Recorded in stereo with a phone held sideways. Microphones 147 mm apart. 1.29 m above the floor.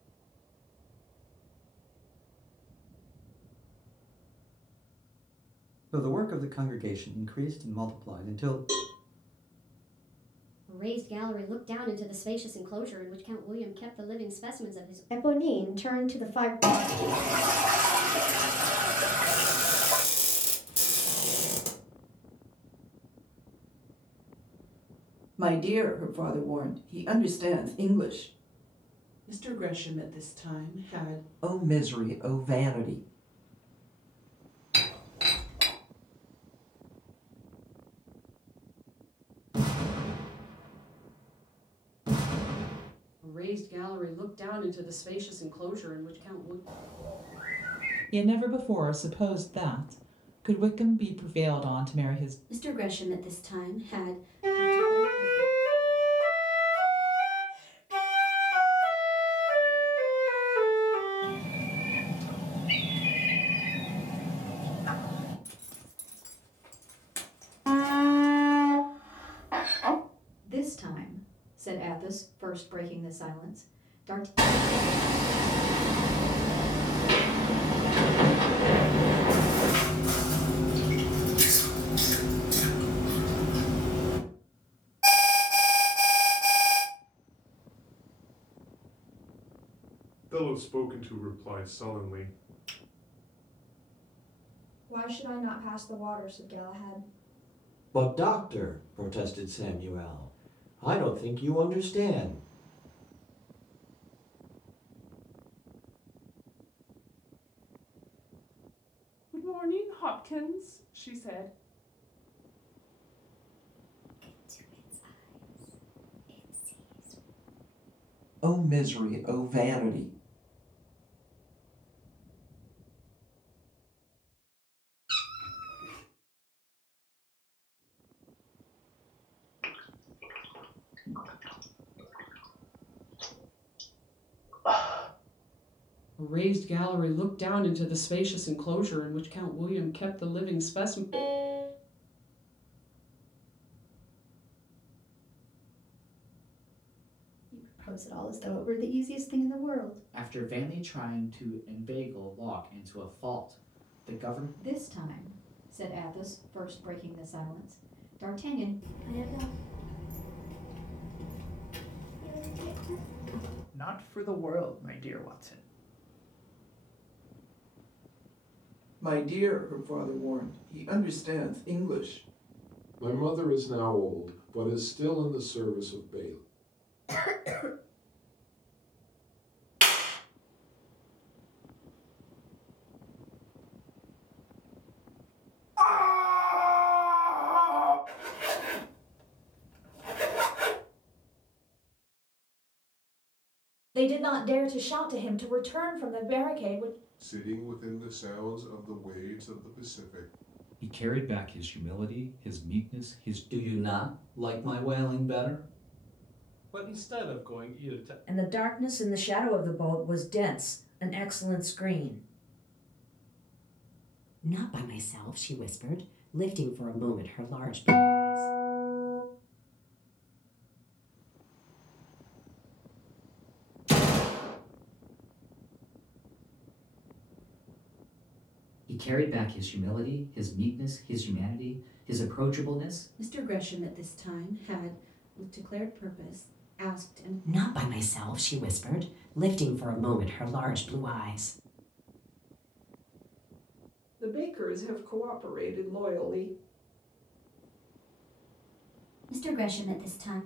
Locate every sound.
5.9 s a man speaking: 25° right (ahead or behind), 0.5 m
8.7 s a cowbell: 25° right (ahead or behind), 0.7 m
10.7 s a woman speaking: 40° right (ahead or behind), 0.5 m
15.1 s a woman speaking: 50° left (ahead or behind), 0.6 m
16.6 s a toilet flushing: 70° right (ahead or behind), 0.7 m
19.2 s crushing: 40° left (ahead or behind), 0.6 m
25.4 s a woman speaking: 35° right (ahead or behind), 0.8 m
29.3 s a woman speaking: 60° right (ahead or behind), 1.2 m
31.4 s a woman speaking: 15° right (ahead or behind), 0.6 m
34.7 s breaking glass: 45° right (ahead or behind), 1.5 m
39.5 s an explosion: 30° right (ahead or behind), 0.5 m
43.2 s a woman speaking: 20° right (ahead or behind), 0.9 m
46.7 s a bird: 40° right (ahead or behind), 1.6 m
48.1 s a woman speaking: 45° right (ahead or behind), 0.5 m
52.5 s a woman speaking: 70° right (ahead or behind), 1.4 m
54.4 s a flute: 60° right (ahead or behind), 1.2 m
61.2 s a bird: 45° left (ahead or behind), 0.7 m
65.5 s a zipper: 20° left (ahead or behind), 0.6 m
67.7 s a shout: 15° right (ahead or behind), 0.7 m
70.5 s a woman speaking: 50° right (ahead or behind), 1.2 m
74.4 s hammering: 40° right (ahead or behind), 1.4 m
78.7 s chewing: 40° right (ahead or behind), 1.5 m
85.0 s an alarm: 20° right (ahead or behind), 0.6 m
90.3 s a man speaking: 15° left (ahead or behind), 0.8 m
92.7 s a finger snap: 55° right (ahead or behind), 1.2 m
94.9 s a woman speaking: 70° right (ahead or behind), 1.5 m
97.9 s a man speaking: 25° left (ahead or behind), 0.7 m
109.3 s a woman speaking: 20° left (ahead or behind), 0.7 m
114.2 s whispering: 45° right (ahead or behind), 1.6 m
118.4 s a woman speaking: 70° right (ahead or behind), 0.8 m
125.1 s a cat meowing: 35° right (ahead or behind), 0.7 m
129.6 s a gasp: 10° left (ahead or behind), 0.9 m
136.2 s a woman speaking: 45° left (ahead or behind), 0.6 m
141.1 s a piano: 70° right (ahead or behind), 1.5 m
147.5 s a woman speaking: 40° left (ahead or behind), 0.7 m
150.1 s a man speaking: 50° right (ahead or behind), 1.0 m
154.6 s a woman speaking: 55° right (ahead or behind), 0.7 m
158.8 s a child speaking: 60° left (ahead or behind), 0.6 m
163.7 s a man speaking: 20° left (ahead or behind), 0.5 m
169.0 s a woman speaking: 35° right (ahead or behind), 1.3 m
173.0 s a man speaking: 30° right (ahead or behind), 1.3 m
177.1 s a cough: 50° left (ahead or behind), 0.5 m
179.8 s a clap: 70° right (ahead or behind), 1.1 m
185.8 s a scream: 35° right (ahead or behind), 1.4 m
188.1 s a zipper: 5° left (ahead or behind), 0.9 m
193.9 s a woman speaking: 35° right (ahead or behind), 0.9 m
197.2 s a man speaking: 35° right (ahead or behind), 1.0 m
200.8 s a man speaking: 50° right (ahead or behind), 0.6 m
203.5 s a man speaking: 55° right (ahead or behind), 1.2 m
206.7 s a man speaking: 30° right (ahead or behind), 0.7 m
208.3 s a woman speaking: 75° left (ahead or behind), 0.6 m
214.4 s a woman speaking: 65° left (ahead or behind), 0.5 m
217.9 s a guitar: 60° right (ahead or behind), 1.3 m
223.9 s a gunshot: 45° right (ahead or behind), 1.7 m
228.9 s a man speaking: 30° right (ahead or behind), 1.3 m
233.2 s a woman speaking: 70° right (ahead or behind), 1.4 m
237.4 s a woman speaking: 5° right (ahead or behind), 0.9 m
244.2 s a woman speaking: 35° right (ahead or behind), 1.1 m
249.3 s a woman speaking: 40° right (ahead or behind), 1.5 m